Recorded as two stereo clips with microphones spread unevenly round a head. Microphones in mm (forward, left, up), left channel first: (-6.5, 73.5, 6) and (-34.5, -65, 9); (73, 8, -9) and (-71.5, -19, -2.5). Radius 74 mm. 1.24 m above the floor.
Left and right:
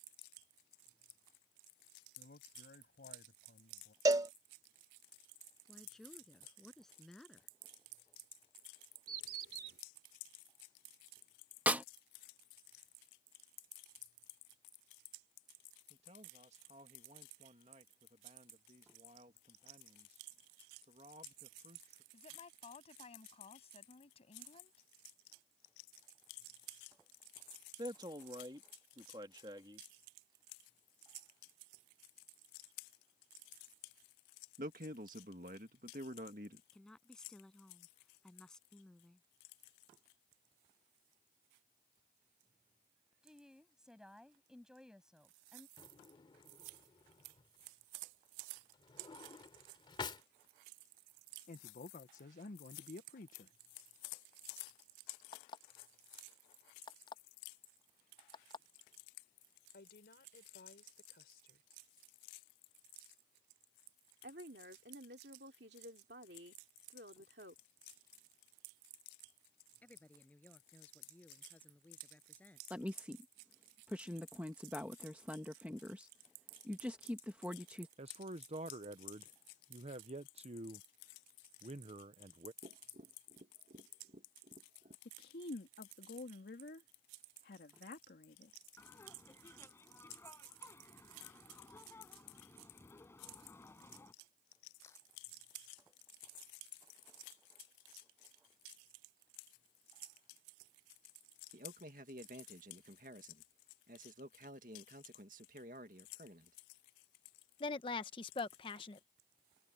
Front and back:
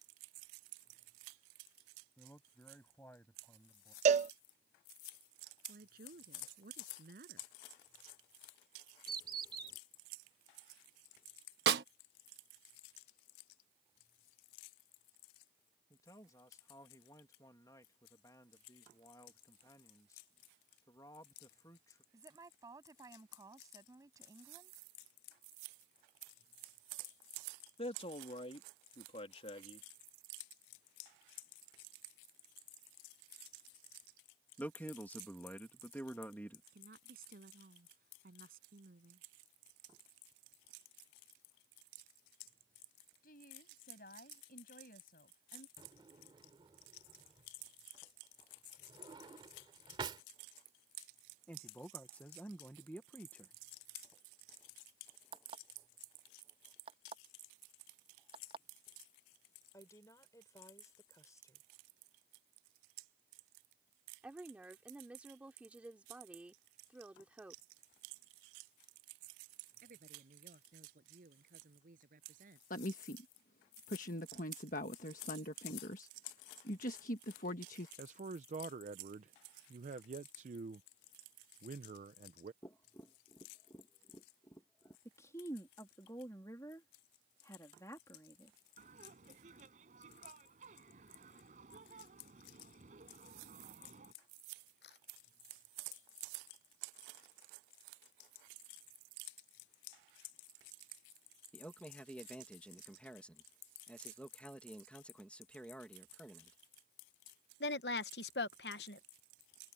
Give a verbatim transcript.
They look very quiet upon the board. Why, Julia, what is the matter? He tells us how he went one night with a band of these wild companions to rob the fruit tree. Is it my fault if I am called suddenly to England? That's all right, replied Shaggy. No candles had been lighted, but they were not needed. I cannot be still at home. I must be moving. Do you, said I, enjoy yourself? And Auntie Bogart says I'm going to be a preacher. I do not advise the custard. Every nerve in the miserable fugitive's body thrilled with hope. Everybody in New York knows what you and Cousin Louisa represent. Let me see, pushing the coins about with their slender fingers. You just keep the forty-two. As for his daughter, Edward, you have yet to win her and win. The king of the Golden River had evaporated. The oak may have the advantage in the comparison, as his locality and consequent superiority are permanent. Then at last he spoke passionate.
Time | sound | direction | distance
2.2 | a man speaking | 90° left | ?
4.0 | a cowbell | 155° right | ?
5.7 | a woman speaking | 165° left | ?
9.1 | a bird | 110° right | ?
11.7 | a snare drum | straight behind | ?
15.9 | a man speaking | 55° right | ?
22.1 | a woman speaking | 125° left | ?
27.8 | a man speaking | 40° right | ?
34.6 | a man speaking | 65° right | ?
36.7 | a woman speaking | 165° left | ?
43.2 | a woman speaking | 15° right | ?
45.8 | a drawer | 135° left | ?
51.5 | a man speaking | 90° left | ?
55.3 | an alarm clock | 135° left | ?
59.7 | a woman speaking | 80° left | ?
64.2 | a woman speaking | 90° right | ?
69.8 | a woman speaking | 155° left | ?
72.7 | a woman speaking | 20° right | ?
78.0 | a man speaking | 135° right | ?
82.6 | tapping | 60° right | ?
85.0 | a woman speaking | 80° left | ?
88.8 | laughter | 150° left | ?
94.8 | a camera shutter | 5° left | ?
101.5 | a man speaking | 70° right | ?
107.6 | a woman speaking | 20° left | ?